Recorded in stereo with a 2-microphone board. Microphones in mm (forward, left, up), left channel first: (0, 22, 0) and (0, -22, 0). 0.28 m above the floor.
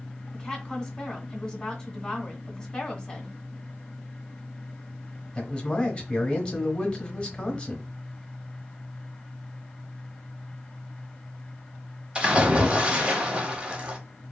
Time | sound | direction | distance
0.3 | a woman speaking | 25° left (ahead or behind) | 1.0 m
5.3 | a man speaking | 25° left (ahead or behind) | 1.0 m
12.2 | a splash | 20° right (ahead or behind) | 0.8 m